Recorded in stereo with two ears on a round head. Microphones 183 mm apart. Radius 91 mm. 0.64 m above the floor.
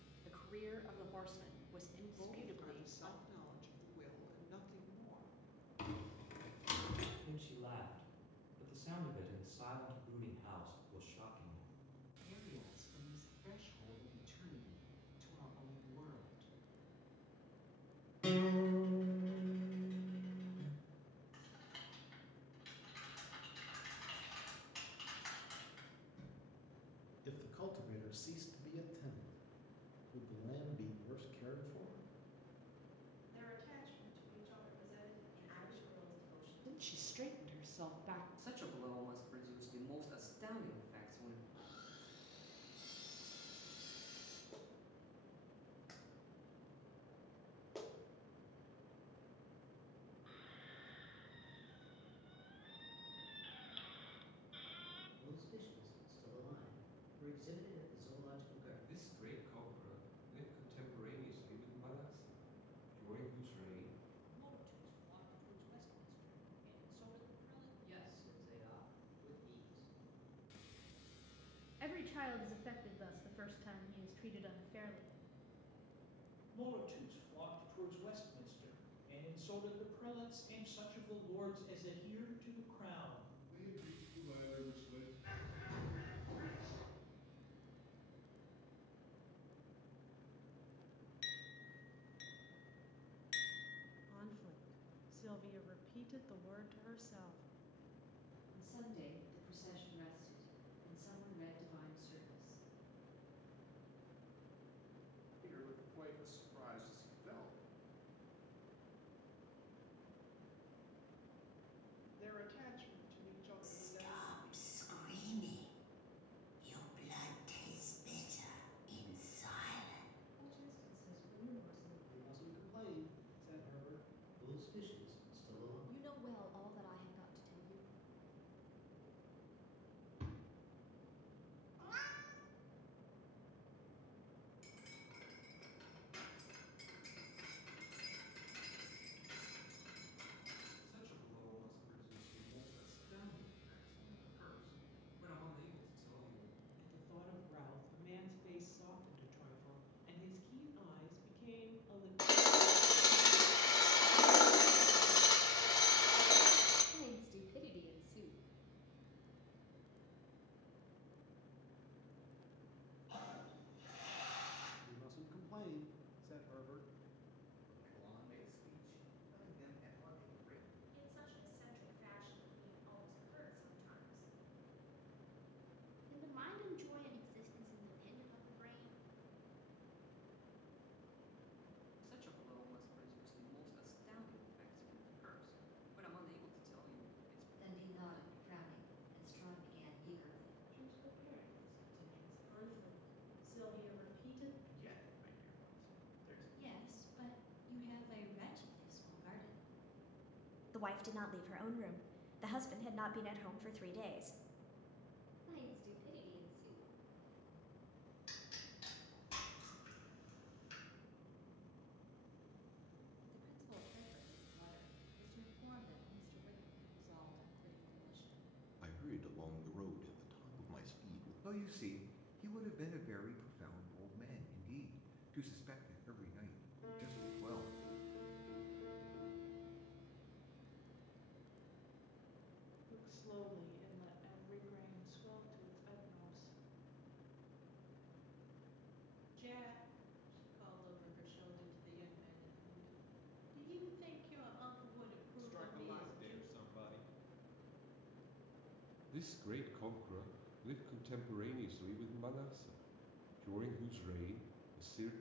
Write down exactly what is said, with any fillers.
The career of the horseman was Both are the indisputably un- self-knowledge of the will and nothing more. Then she laughed, but the sound of it in the silent, brooding house was shocking him. Carry us from this threshold of eternity to our own world. If the cultivator ceased to be a tenant, would the land be worse cared for? Their attachment to each other was evident. The Irish girl's devotion to She straightened herself back. Such a blow must produce the most astounding effects when Those fishes, still alive, were exhibited at the Zoological Gardens. This great cockerel lived contemporaneously with Manasseh, during whose reign multitudes flocked towards Westminster, and so did the prelate. Yes, said Zadok, with ease. Every child is affected thus the first time he is treated unfairly. Multitudes flocked towards Westminster, and in so did the prelates and such of the lords as adhered to the crown. They agreed to the ladder which led conflict. Sylvia repeated the word to herself. On Sunday, the procession rested, and someone read divine service. Peter looked quite as surprised as he felt. Their attachment to each other was evident. Stop screaming. Your blood tastes better in silence. Cultures consist of your morsel. We mustn't complain, said Herbert. Those fishes still alive. You know well all that I have got to tell you. Such a blow must produce the most astounding effects when it occurs, but I'm unable to tell you. At the thought of Routh, a man's face softened a trifle, and his keen eyes became a little... Plain stupidity ensued. We mustn't complain, said Herbert. Calonne made a speech, telling them at what a rate, in such an eccentric fashion that we have almost heard sometimes. Can the mind enjoy an existence independent of the brain? Such a blow must produce the most astounding effects when it occurs, but I'm unable to tell you its... Dundee nodded, frowning, and Strawn began eagerly. She was preparing for this contingency. Conflict. Sylvia repeated. And yet, my dear Watson, there's... Yes, but you have a wretchedly small garden. The wife did not leave her own room. The husband had not been at home for three days. Plain stupidity ensued. The principal purport of this letter was to inform them that Mister Wickham had resolved on quitting the militia. I hurried along the road at the top of my speed. So you see, he would have been a very profound old man indeed, to suspect that every night, just at twelve. Look slowly and let every grain swell to its utmost. Jack, she called over her shoulder to the young man at the window. Do you think your uncle would approve Strike of me a light there, Jew? Somebody. This great conqueror lived contemporaneously with Manasseh, during whose reign Assyria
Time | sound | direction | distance
0.2 | a woman speaking | 5° right (ahead or behind) | 1.1 m
2.1 | a woman speaking | 55° left (ahead or behind) | 1.1 m
5.8 | a door slam | 35° left (ahead or behind) | 0.8 m
7.2 | a man speaking | 35° right (ahead or behind) | 2 m
12.2 | a woman speaking | 5° right (ahead or behind) | 2.5 m
18.2 | a guitar | 5° left (ahead or behind) | 2.5 m
21.3 | typing on a keyboard | centre (ahead or behind) | 3.5 m
27.2 | a man speaking | 50° left (ahead or behind) | 1.2 m
33.3 | a woman speaking | 70° right (ahead or behind) | 4 m
35.4 | a woman speaking | 55° left (ahead or behind) | 3 m
36.6 | a woman speaking | 40° right (ahead or behind) | 0.8 m
38.4 | a man speaking | 15° right (ahead or behind) | 1.5 m
41.5 | sawing | 20° left (ahead or behind) | 0.8 m
44.5 | a clap | centre (ahead or behind) | 1.0 m
50.3 | a squeak | 5° right (ahead or behind) | 0.6 m
55.2 | a man speaking | 20° right (ahead or behind) | 2.5 m
58.9 | a man speaking | 35° right (ahead or behind) | 3.5 m
64.3 | a man speaking | 45° right (ahead or behind) | 1.2 m
67.8 | a man speaking | 55° right (ahead or behind) | 4 m
71.8 | a woman speaking | 10° right (ahead or behind) | 0.6 m
76.5 | a man speaking | 25° left (ahead or behind) | 2.5 m
83.5 | a man speaking | 55° right (ahead or behind) | 2.5 m
85.2 | a bird | 60° left (ahead or behind) | 2 m
91.2 | a clink | 60° left (ahead or behind) | 0.9 m
94.1 | a woman speaking | 5° left (ahead or behind) | 0.5 m
98.5 | a woman speaking | 45° left (ahead or behind) | 1.7 m
105.4 | a man speaking | 15° right (ahead or behind) | 1.6 m
112.2 | a woman speaking | 40° left (ahead or behind) | 1.2 m
113.6 | whispering | 40° left (ahead or behind) | 1.4 m
120.4 | a woman speaking | 35° left (ahead or behind) | 3.5 m
122.1 | a man speaking | 40° left (ahead or behind) | 1.8 m
124.4 | a man speaking | 35° right (ahead or behind) | 1.5 m
125.9 | a woman speaking | 20° left (ahead or behind) | 0.9 m
130.2 | a thud | 35° right (ahead or behind) | 1.1 m
131.8 | a cat meowing | 75° right (ahead or behind) | 1.1 m
134.6 | cutlery clinking | 5° right (ahead or behind) | 1.9 m
140.8 | a man speaking | 70° left (ahead or behind) | 2.5 m
146.8 | a woman speaking | 35° left (ahead or behind) | 1.2 m
152.2 | hammering | 20° left (ahead or behind) | 0.5 m
156.9 | a woman speaking | 15° left (ahead or behind) | 0.9 m
163.1 | a toilet flushing | 80° left | 3 m
164.8 | a man speaking | 15° left (ahead or behind) | 0.7 m
167.7 | a man speaking | 5° left (ahead or behind) | 3 m
170.9 | a woman speaking | 70° right (ahead or behind) | 2.5 m
176.1 | a woman speaking | 40° right (ahead or behind) | 1.0 m
182.0 | a man speaking | 5° left (ahead or behind) | 1.4 m
187.6 | a woman speaking | 40° left (ahead or behind) | 4 m
190.7 | a woman speaking | 50° right (ahead or behind) | 3 m
192.5 | a woman speaking | 65° left (ahead or behind) | 2.5 m
194.6 | a man speaking | 65° left (ahead or behind) | 1.9 m
196.6 | a woman speaking | 50° left (ahead or behind) | 1.5 m
200.7 | a woman speaking | centre (ahead or behind) | 0.6 m
205.5 | a woman speaking | 55° right (ahead or behind) | 1.1 m
208.3 | a pop | 30° left (ahead or behind) | 2.5 m
213.3 | a woman speaking | 50° right (ahead or behind) | 1.1 m
218.8 | a man speaking | 5° left (ahead or behind) | 0.7 m
221.4 | a man speaking | 5° right (ahead or behind) | 0.7 m
226.8 | a piano | 45° left (ahead or behind) | 1.5 m
232.9 | a woman speaking | 55° left (ahead or behind) | 1.3 m
239.4 | a woman speaking | 40° right (ahead or behind) | 1.4 m
245.4 | a man speaking | 45° left (ahead or behind) | 0.9 m
249.1 | a man speaking | 25° right (ahead or behind) | 0.6 m